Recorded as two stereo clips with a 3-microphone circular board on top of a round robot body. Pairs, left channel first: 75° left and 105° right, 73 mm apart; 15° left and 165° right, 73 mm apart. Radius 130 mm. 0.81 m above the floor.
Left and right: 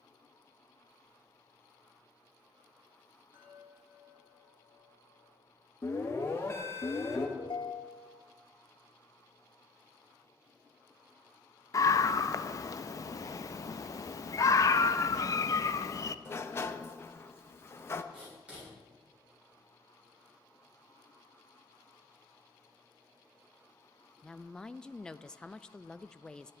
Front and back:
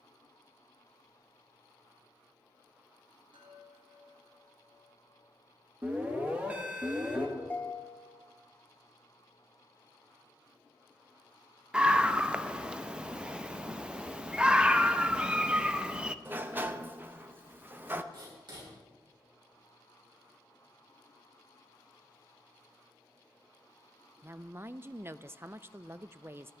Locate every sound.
3.3 s a chime: 170° right, 2.5 m
5.8 s an alarm: 130° left, 2 m
7.4 s a ringtone: 80° left, 0.6 m
11.7 s a scream: 120° left, 0.7 m
16.2 s a sliding door: 130° left, 0.6 m
18.1 s writing: straight behind, 6.5 m
24.2 s a woman speaking: 150° left, 0.5 m